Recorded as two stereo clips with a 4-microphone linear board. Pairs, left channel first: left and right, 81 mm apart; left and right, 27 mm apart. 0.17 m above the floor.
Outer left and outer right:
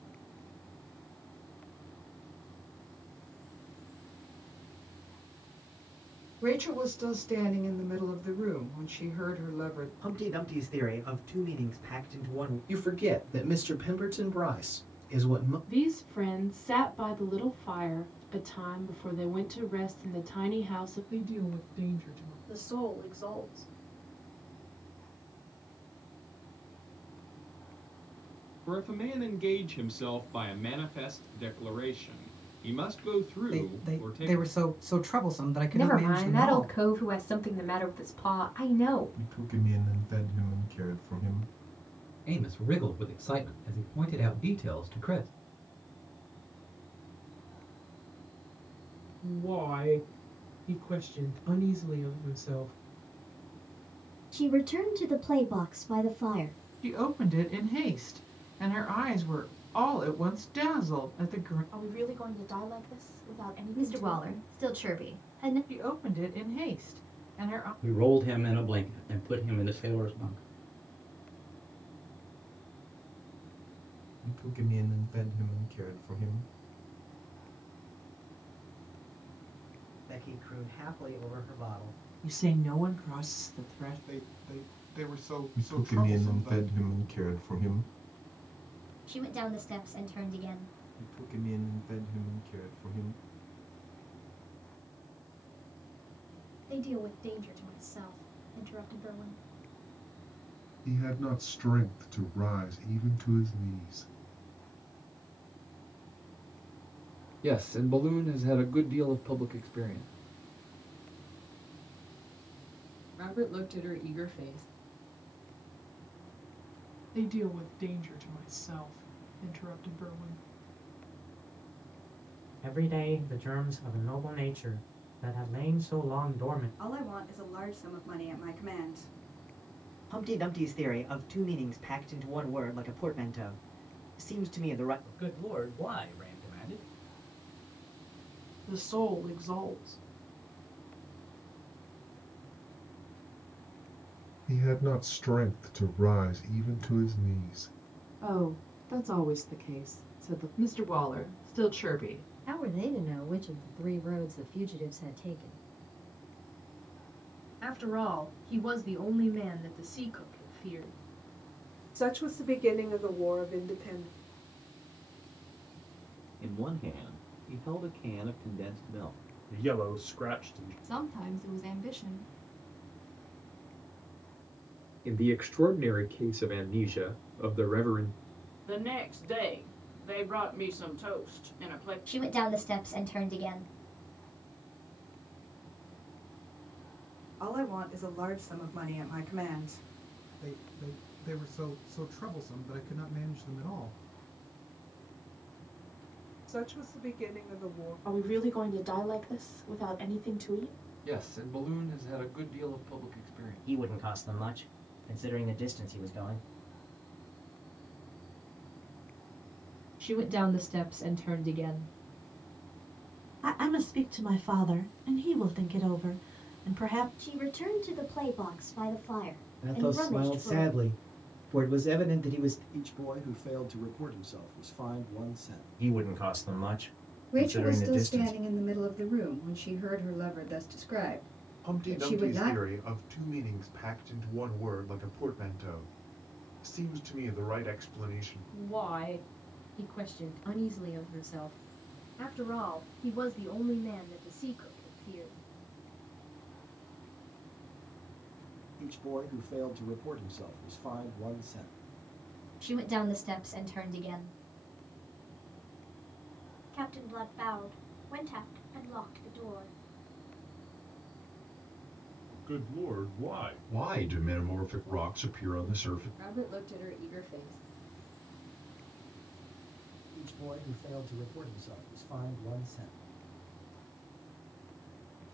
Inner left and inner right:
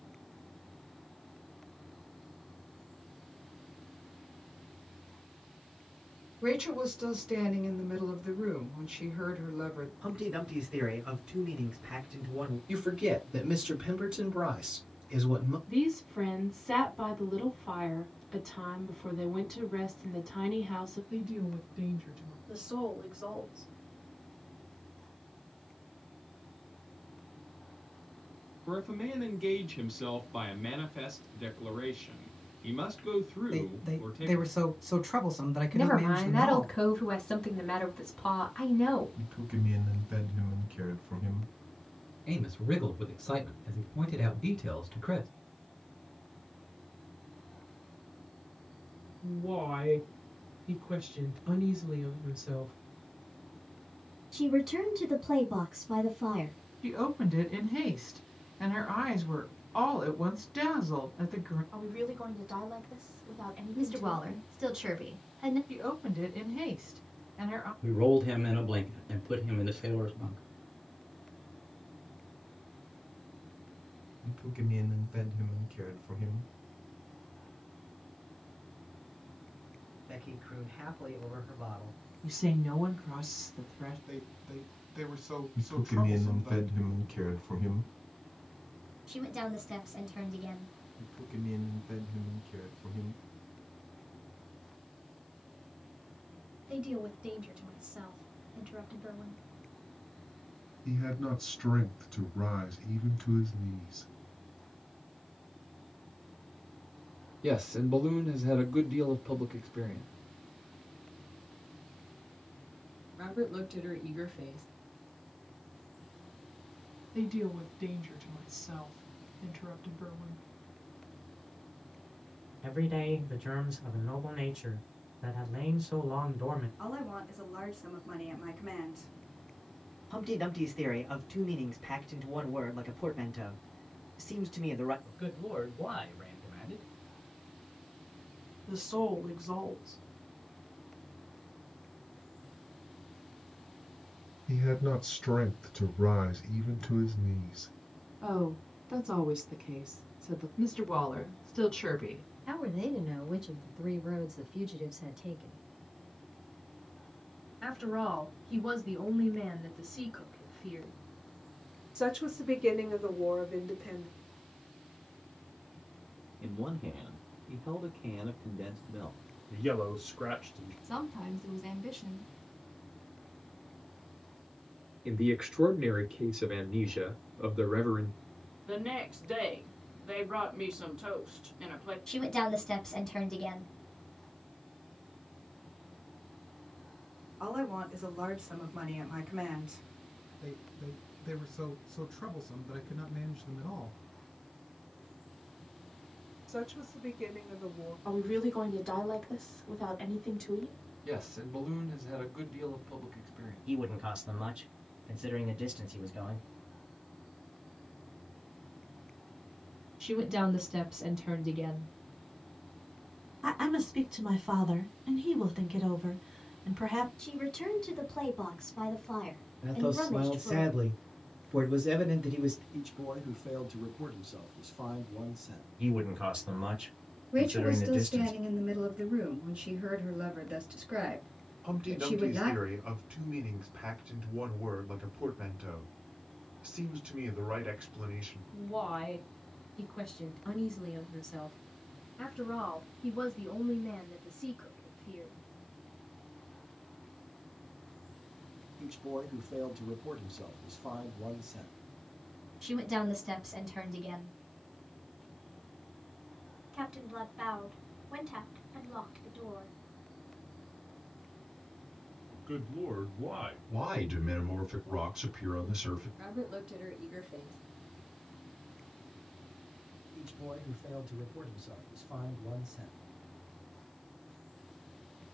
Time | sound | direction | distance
6.4 | a woman speaking | 30° right (ahead or behind) | 1.8 m
10.0 | a man speaking | 30° right (ahead or behind) | 1.8 m
12.7 | a man speaking | 30° right (ahead or behind) | 2.0 m
15.7 | a woman speaking | 15° left (ahead or behind) | 1.6 m
21.1 | a woman speaking | 30° right (ahead or behind) | 2 m
22.5 | a woman speaking | 35° right (ahead or behind) | 1.7 m
28.7 | a man speaking | 10° right (ahead or behind) | 1.3 m
33.5 | a man speaking | 5° right (ahead or behind) | 1.0 m
35.7 | a woman speaking | 30° left (ahead or behind) | 1.1 m
39.2 | a man speaking | 45° right (ahead or behind) | 1.5 m
42.3 | a man speaking | 20° left (ahead or behind) | 2 m
49.2 | a woman speaking | 30° right (ahead or behind) | 2.0 m
54.3 | a woman speaking | 15° right (ahead or behind) | 1.1 m
56.8 | a woman speaking | centre (ahead or behind) | 1.1 m
61.7 | a woman speaking | 35° right (ahead or behind) | 1.7 m
63.8 | a woman speaking | 25° right (ahead or behind) | 1.1 m
65.7 | a woman speaking | 25° right (ahead or behind) | 1.3 m
67.8 | a man speaking | 25° right (ahead or behind) | 1.5 m
74.2 | a man speaking | 35° right (ahead or behind) | 1.5 m
80.1 | a man speaking | 40° right (ahead or behind) | 1.4 m
82.2 | a woman speaking | centre (ahead or behind) | 1.1 m
84.1 | a man speaking | 15° right (ahead or behind) | 1.1 m
85.5 | a man speaking | centre (ahead or behind) | 1.9 m
89.1 | a woman speaking | 15° right (ahead or behind) | 1.3 m
91.0 | a man speaking | 5° right (ahead or behind) | 1.3 m
96.7 | a woman speaking | 40° right (ahead or behind) | 1.5 m
100.8 | a man speaking | 10° left (ahead or behind) | 1.8 m
107.4 | a man speaking | 20° right (ahead or behind) | 1.6 m
113.2 | a woman speaking | 10° right (ahead or behind) | 1.4 m
117.1 | a woman speaking | centre (ahead or behind) | 1.1 m
122.6 | a man speaking | 25° right (ahead or behind) | 1.7 m
126.8 | a woman speaking | 10° right (ahead or behind) | 1.6 m
130.1 | a man speaking | 5° left (ahead or behind) | 1.2 m
135.1 | a man speaking | 20° left (ahead or behind) | 1.5 m
138.7 | a woman speaking | 15° right (ahead or behind) | 1.1 m
144.5 | a man speaking | 20° left (ahead or behind) | 1.2 m
148.2 | a woman speaking | 30° right (ahead or behind) | 1.2 m
150.6 | a woman speaking | 20° left (ahead or behind) | 1.5 m
152.5 | a woman speaking | 20° right (ahead or behind) | 1.4 m
157.6 | a woman speaking | centre (ahead or behind) | 1.1 m
161.9 | a woman speaking | 25° right (ahead or behind) | 1.7 m
166.4 | a man speaking | 15° right (ahead or behind) | 1.3 m
169.5 | a man speaking | 15° right (ahead or behind) | 1.5 m
170.8 | a woman speaking | 5° right (ahead or behind) | 1.0 m
175.1 | a man speaking | 25° right (ahead or behind) | 1.2 m
178.7 | a woman speaking | 30° right (ahead or behind) | 1.3 m
182.1 | a woman speaking | 20° left (ahead or behind) | 1.0 m
187.4 | a woman speaking | 35° right (ahead or behind) | 1.4 m
190.4 | a man speaking | 10° left (ahead or behind) | 1.6 m
196.5 | a woman speaking | centre (ahead or behind) | 1.1 m
198.1 | a woman speaking | 10° left (ahead or behind) | 1.5 m
201.1 | a man speaking | 15° right (ahead or behind) | 1.1 m
203.7 | a man speaking | 35° right (ahead or behind) | 1.4 m
210.0 | a woman speaking | 15° right (ahead or behind) | 1.3 m
213.4 | a woman speaking | 20° right (ahead or behind) | 1.0 m
217.2 | a woman speaking | 25° left (ahead or behind) | 1.2 m
219.6 | a man speaking | 30° right (ahead or behind) | 1.9 m
222.7 | a man speaking | 5° right (ahead or behind) | 1.2 m
225.8 | a man speaking | 35° right (ahead or behind) | 1.5 m
227.3 | a woman speaking | 40° right (ahead or behind) | 1.6 m
231.6 | a man speaking | 40° right (ahead or behind) | 1.3 m
238.5 | a woman speaking | 20° left (ahead or behind) | 1.1 m
242.2 | a woman speaking | 30° left (ahead or behind) | 1.3 m
248.8 | a man speaking | 20° right (ahead or behind) | 1.1 m
252.6 | a woman speaking | 10° right (ahead or behind) | 1.5 m
256.7 | a woman speaking | 20° right (ahead or behind) | 2 m
262.3 | a man speaking | 35° right (ahead or behind) | 1.8 m
263.7 | a man speaking | 20° right (ahead or behind) | 2 m
266.2 | a woman speaking | 35° right (ahead or behind) | 1.8 m
270.1 | a man speaking | 30° right (ahead or behind) | 1.9 m